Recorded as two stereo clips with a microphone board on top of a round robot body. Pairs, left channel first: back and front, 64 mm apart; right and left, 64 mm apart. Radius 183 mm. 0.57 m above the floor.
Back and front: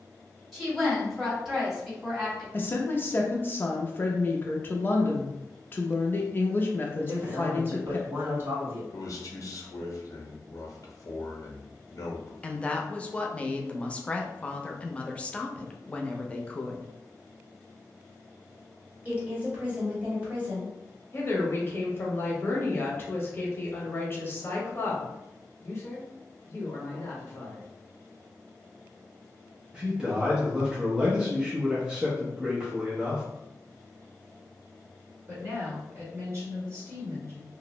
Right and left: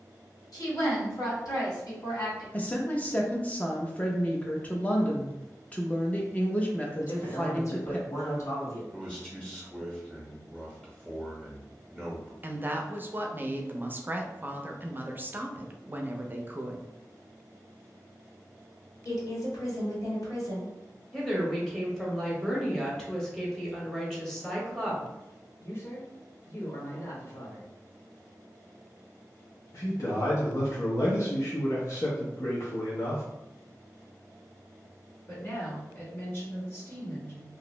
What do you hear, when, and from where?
0.5 s a woman speaking: 90° right, 1.8 m
2.5 s a woman speaking: 145° right, 0.6 m
7.0 s a man speaking: 55° right, 1.3 m
8.9 s a man speaking: 160° right, 0.9 m
12.4 s a woman speaking: 120° left, 0.6 m
19.1 s a woman speaking: 65° right, 1.6 m
21.1 s a woman speaking: 170° right, 1.2 m
25.6 s a man speaking: 125° right, 1.0 m
29.7 s a man speaking: 75° right, 0.8 m
35.3 s a woman speaking: 40° right, 1.8 m